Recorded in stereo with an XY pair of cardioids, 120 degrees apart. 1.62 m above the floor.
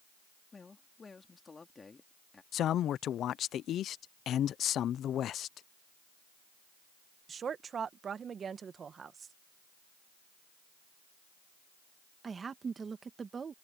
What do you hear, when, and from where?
0.5 s a man speaking: 25° left
2.5 s a man speaking: 55° left
7.3 s a woman speaking: 40° right
12.2 s a woman speaking: 30° right